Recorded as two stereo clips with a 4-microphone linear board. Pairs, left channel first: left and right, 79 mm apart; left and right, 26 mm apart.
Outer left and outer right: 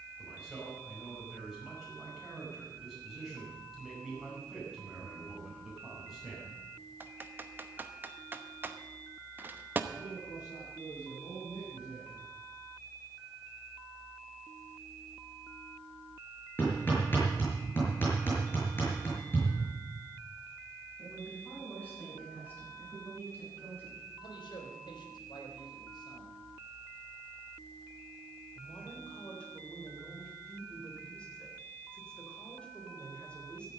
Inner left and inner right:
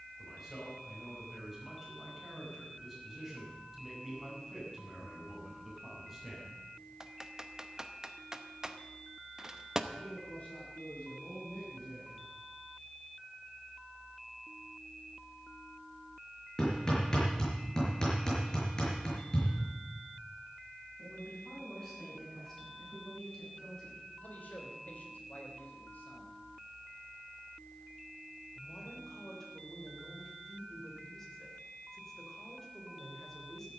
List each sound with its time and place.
0.2 s a man speaking: centre (ahead or behind), 5 m
7.0 s typing on a keyboard: 25° right (ahead or behind), 0.8 m
9.9 s a man speaking: 45° left (ahead or behind), 5 m
16.6 s hammering: 25° left (ahead or behind), 6 m
21.0 s a woman speaking: 20° left (ahead or behind), 7 m
24.2 s a man speaking: 70° left (ahead or behind), 3.5 m
28.6 s a woman speaking: 15° left (ahead or behind), 4 m